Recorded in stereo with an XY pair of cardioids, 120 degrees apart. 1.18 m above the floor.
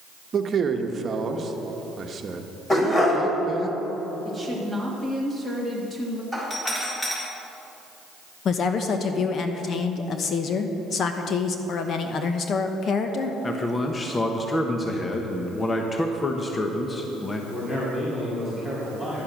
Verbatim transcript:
Look here, you fellows, I said. It should not be inserted to... Was ever such a view entertained of Caesar, Socrates, or of any other historical character? After lunch, saw a disturbance ahead, and what I took for a disturbance, landed ordinarily was a careful mind.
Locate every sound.
0.3 s a man speaking: 40° right, 1.1 m
2.7 s a dog barking: 25° left, 2.5 m
4.2 s a woman speaking: 10° left, 1.6 m
6.3 s a doorbell: 15° left, 3.5 m
8.4 s a woman speaking: 50° left, 0.9 m
13.4 s a man speaking: 25° left, 1.0 m
17.5 s a man speaking: 25° left, 2.5 m